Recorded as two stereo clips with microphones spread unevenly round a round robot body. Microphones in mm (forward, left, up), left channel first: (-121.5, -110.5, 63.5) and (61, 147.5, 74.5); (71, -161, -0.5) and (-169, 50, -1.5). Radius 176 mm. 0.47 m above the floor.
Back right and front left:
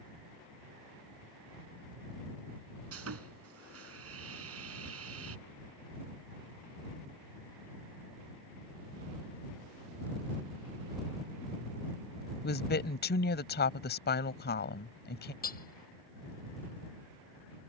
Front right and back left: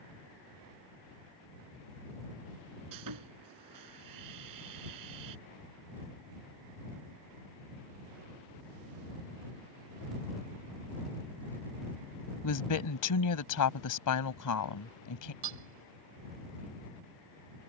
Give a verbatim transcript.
It was bitten too near the top of the spinal column and came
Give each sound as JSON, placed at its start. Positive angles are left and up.
{"t": 2.9, "sound": "sawing", "azimuth_deg": 100}
{"t": 12.4, "sound": "a woman speaking", "azimuth_deg": -65}
{"t": 15.4, "sound": "hammering", "azimuth_deg": 170}